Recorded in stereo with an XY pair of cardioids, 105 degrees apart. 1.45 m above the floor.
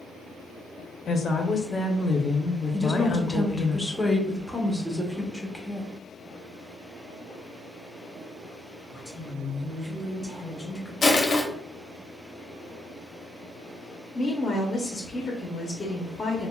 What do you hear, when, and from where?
1.1 s a woman speaking: 40° left, 0.7 m
2.7 s a woman speaking: 10° left, 0.8 m
8.9 s a woman speaking: 10° left, 1.8 m
11.0 s crushing: 30° left, 0.8 m
14.2 s a woman speaking: 30° left, 0.7 m